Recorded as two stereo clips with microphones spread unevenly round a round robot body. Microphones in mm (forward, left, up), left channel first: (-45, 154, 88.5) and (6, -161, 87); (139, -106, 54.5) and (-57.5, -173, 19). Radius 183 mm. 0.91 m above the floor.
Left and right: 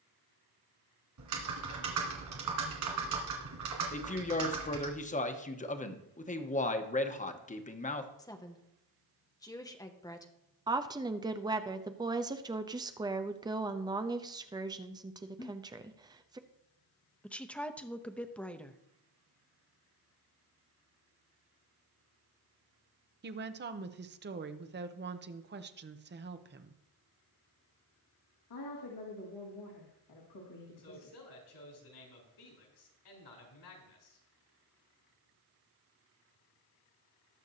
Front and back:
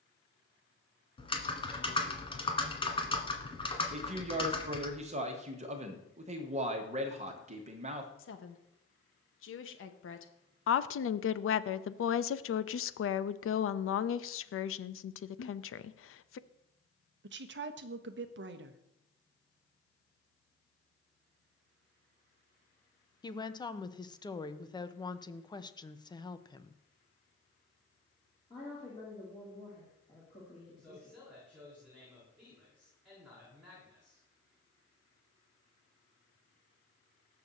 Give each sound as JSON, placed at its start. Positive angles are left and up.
{"t": 1.2, "sound": "typing on a keyboard", "azimuth_deg": -40, "distance_m": 2.0}
{"t": 3.9, "sound": "a man speaking", "azimuth_deg": 160, "distance_m": 1.1}
{"t": 8.2, "sound": "a woman speaking", "azimuth_deg": 20, "distance_m": 1.1}
{"t": 10.7, "sound": "a woman speaking", "azimuth_deg": -5, "distance_m": 0.6}
{"t": 15.4, "sound": "a giggle", "azimuth_deg": 20, "distance_m": 0.8}
{"t": 17.2, "sound": "a woman speaking", "azimuth_deg": -175, "distance_m": 0.7}
{"t": 23.2, "sound": "a woman speaking", "azimuth_deg": -55, "distance_m": 0.9}
{"t": 28.5, "sound": "a woman speaking", "azimuth_deg": 95, "distance_m": 2.5}
{"t": 30.8, "sound": "a man speaking", "azimuth_deg": 110, "distance_m": 4.0}